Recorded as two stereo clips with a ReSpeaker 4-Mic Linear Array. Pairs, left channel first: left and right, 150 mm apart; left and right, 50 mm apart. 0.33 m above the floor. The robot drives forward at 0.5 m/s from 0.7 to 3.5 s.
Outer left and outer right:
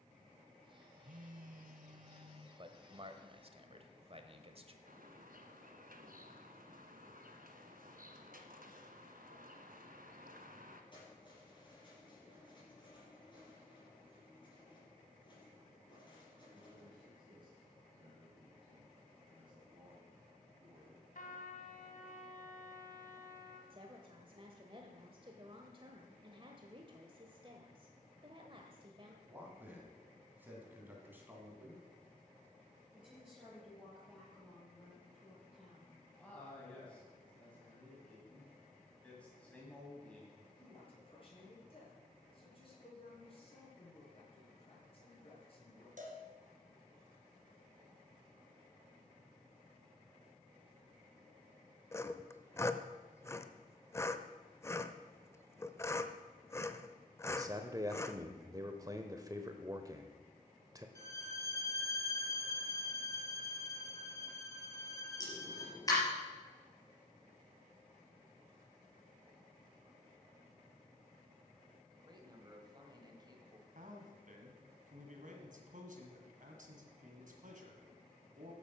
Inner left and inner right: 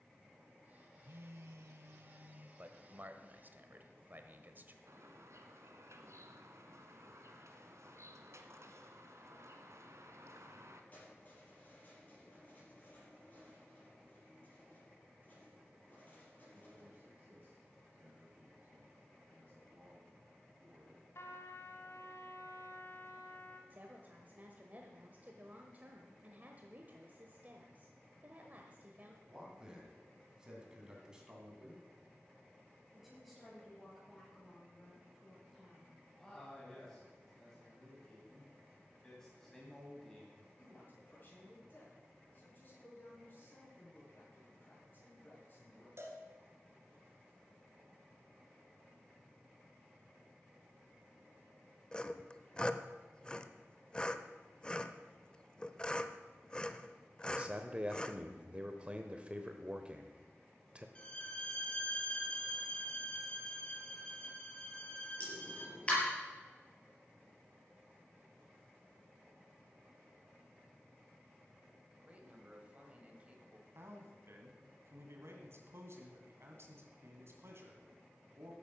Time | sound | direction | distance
1.0 | a phone buzzing | 65° right (ahead or behind) | 0.6 m
2.6 | a man speaking | 35° right (ahead or behind) | 1.2 m
4.9 | a bird | 80° right | 1.2 m
10.9 | keys jangling | 35° left (ahead or behind) | 6 m
16.5 | a man speaking | 35° right (ahead or behind) | 3 m
21.1 | a trumpet | 70° left (ahead or behind) | 1.4 m
23.7 | a woman speaking | 35° right (ahead or behind) | 1.1 m
29.2 | a man speaking | 15° right (ahead or behind) | 3 m
32.9 | a woman speaking | 10° right (ahead or behind) | 7 m
36.2 | a man speaking | 10° left (ahead or behind) | 3 m
40.6 | a man speaking | 40° left (ahead or behind) | 5 m
46.0 | a cowbell | 60° right (ahead or behind) | 2 m
51.9 | sawing | 20° left (ahead or behind) | 0.6 m
57.2 | a man speaking | 25° right (ahead or behind) | 0.9 m
61.0 | a violin | 20° left (ahead or behind) | 1.8 m
65.2 | a pop | 25° left (ahead or behind) | 5 m
71.9 | a man speaking | 30° right (ahead or behind) | 1.9 m
73.8 | a man speaking | 65° right (ahead or behind) | 2 m